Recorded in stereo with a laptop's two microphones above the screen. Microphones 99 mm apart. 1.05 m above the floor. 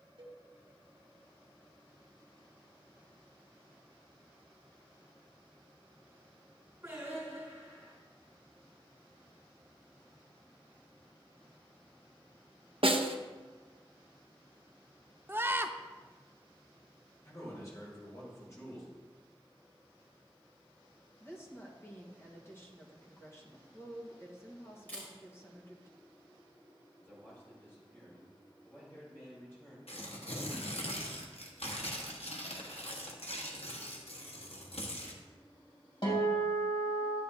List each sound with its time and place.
0.2 s a cowbell: 65° right (ahead or behind), 1.6 m
6.8 s singing: 15° right (ahead or behind), 3.5 m
12.8 s a snare drum: 65° right (ahead or behind), 0.6 m
15.3 s a scream: 20° right (ahead or behind), 0.6 m
17.2 s a man speaking: 30° left (ahead or behind), 4 m
21.2 s a woman speaking: 25° left (ahead or behind), 1.5 m
24.9 s a camera shutter: 15° left (ahead or behind), 3 m
27.0 s a man speaking: 20° left (ahead or behind), 4 m
29.9 s tearing paper: 80° left, 1.3 m
36.0 s a guitar: 60° left (ahead or behind), 3.5 m